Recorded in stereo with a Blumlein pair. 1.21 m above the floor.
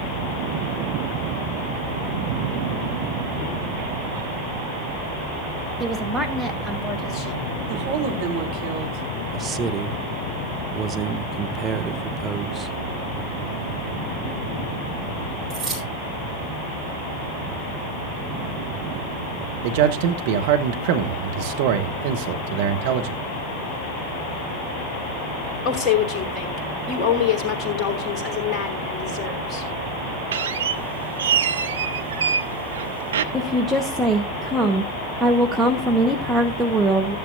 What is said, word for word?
There was a martinet on board his ship. The whole of them were killed. The city was in comparative repose. They judged him to be a hardened criminal, and his story an insult to their intelligence. Oh, say what you think. You owe me as much indulgence as a madman deserves. If you just say, come, I will come from any part of the world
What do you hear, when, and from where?
5.8 s a woman speaking: 15° right, 1.3 m; by 7.5 s 10° left, 3.5 m
7.7 s a woman speaking: 45° right, 3.5 m
9.3 s a man speaking: 20° right, 1.0 m
15.5 s keys jangling: 15° right, 5 m
19.6 s a man speaking: 45° right, 1.4 m
25.6 s a woman speaking: 20° left, 3 m
30.3 s a squeak: 65° right, 0.7 m
33.3 s a woman speaking: 10° right, 1.0 m